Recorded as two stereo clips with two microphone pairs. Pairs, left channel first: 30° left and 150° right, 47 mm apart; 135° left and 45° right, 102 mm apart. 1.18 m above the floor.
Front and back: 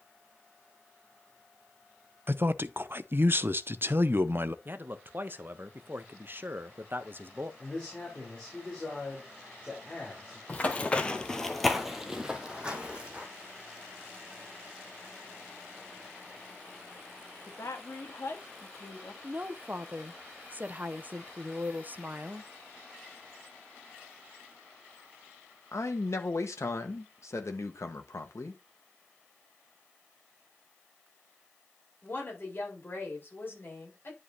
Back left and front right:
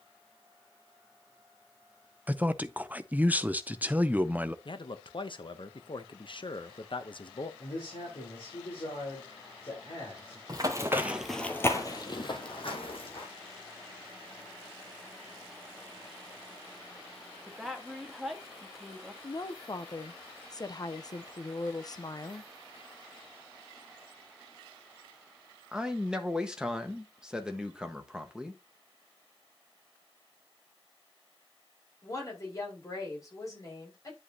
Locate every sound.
2.3 s a man speaking: 115° right, 0.5 m
4.7 s a man speaking: 170° left, 0.7 m
7.6 s a man speaking: 105° left, 4 m
10.5 s running footsteps: 15° right, 1.7 m; by 13.3 s 150° left, 3 m
17.5 s a woman speaking: 45° left, 1.5 m
19.2 s a woman speaking: 175° left, 0.6 m
25.7 s a man speaking: 40° left, 1.3 m
32.0 s a woman speaking: 80° left, 4 m